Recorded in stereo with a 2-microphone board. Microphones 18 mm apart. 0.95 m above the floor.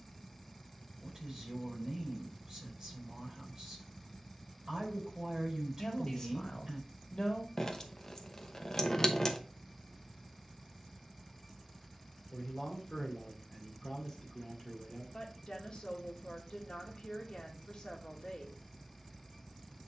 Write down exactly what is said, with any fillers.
"What is your name?" said Sir Marhaus. "I require you tell Anthony me..." smiled. And no. For he longed for her love, and he promised to grant her whatever. But Denis Oglethorpe did not appear again for several days.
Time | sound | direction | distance
1.0 | a woman speaking | 30° right (ahead or behind) | 4.5 m
5.8 | a woman speaking | 30° left (ahead or behind) | 2 m
7.6 | dripping | 30° left (ahead or behind) | 0.9 m
12.3 | a man speaking | 20° left (ahead or behind) | 2 m
15.1 | a woman speaking | 50° left (ahead or behind) | 2 m